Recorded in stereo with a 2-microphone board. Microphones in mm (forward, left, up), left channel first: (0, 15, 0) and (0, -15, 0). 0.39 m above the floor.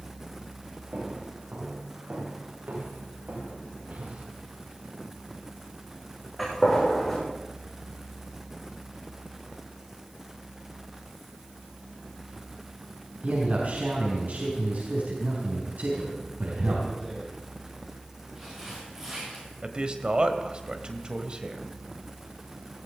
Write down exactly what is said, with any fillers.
He ended up shouting and shaking his fist at nothing in particular, but it helped. At this thought, Passepartout tore his hair.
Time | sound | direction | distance
0.9 | footsteps | 70° right (ahead or behind) | 10 m
6.4 | a gunshot | 5° left (ahead or behind) | 8.5 m
13.2 | a man speaking | 70° right (ahead or behind) | 4 m
16.6 | tearing paper | 15° right (ahead or behind) | 8 m
19.6 | a man speaking | 35° right (ahead or behind) | 1.6 m